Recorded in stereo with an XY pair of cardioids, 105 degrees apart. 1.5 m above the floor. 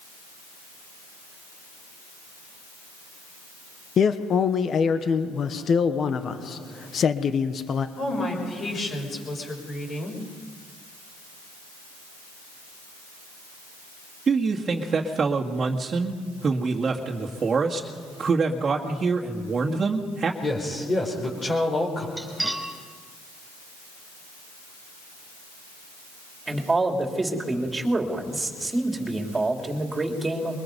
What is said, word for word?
If only Ayrton was still one of us, said Gideon Spilett. Oh, my patience, was her greeting. Do you think that fellow Munson, whom we left in the forest, could have gotten here and warned them? Yes, yes, but Child Alcott. And all of the physically mature ones seem to be involved in the great game of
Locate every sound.
4.0 s a man speaking: 50° left, 1.3 m
8.0 s a woman speaking: 40° left, 6.5 m
14.3 s a man speaking: 40° right, 2 m
20.4 s a man speaking: 30° left, 4.5 m
22.2 s cutlery clinking: 15° right, 5 m
26.5 s a man speaking: 25° right, 3 m